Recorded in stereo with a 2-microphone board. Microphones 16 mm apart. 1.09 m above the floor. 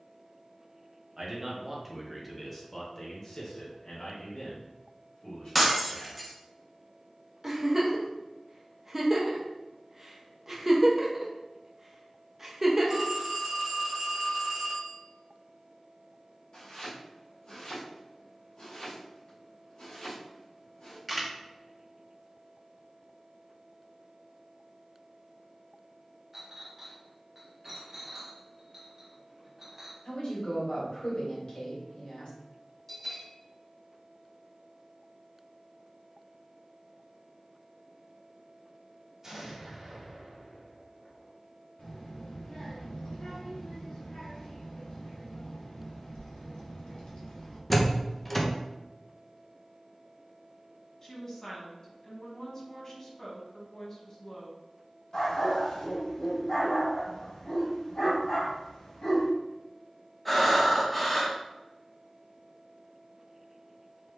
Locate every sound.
1.2 s a man speaking: 30° right (ahead or behind), 1.0 m; by 6.4 s 65° left (ahead or behind), 2 m
5.5 s breaking glass: 5° right (ahead or behind), 0.6 m
7.4 s a giggle: 15° right (ahead or behind), 0.9 m
12.9 s a phone ringing: 35° right (ahead or behind), 1.1 m
16.5 s chopping: 55° left (ahead or behind), 1.7 m
21.1 s a camera shutter: 10° right (ahead or behind), 0.7 m
26.3 s a clink: 10° right (ahead or behind), 1.0 m
30.1 s a woman speaking: 70° left (ahead or behind), 1.9 m
32.9 s a bell: 5° left (ahead or behind), 1.3 m
39.2 s an explosion: 20° right (ahead or behind), 0.9 m
41.8 s a child speaking: 75° left (ahead or behind), 1.9 m
47.7 s a door slam: 15° left (ahead or behind), 0.5 m
51.0 s a woman speaking: 25° left (ahead or behind), 1.3 m
55.1 s a dog barking: 50° left (ahead or behind), 1.7 m
60.2 s breathing: 5° left (ahead or behind), 0.7 m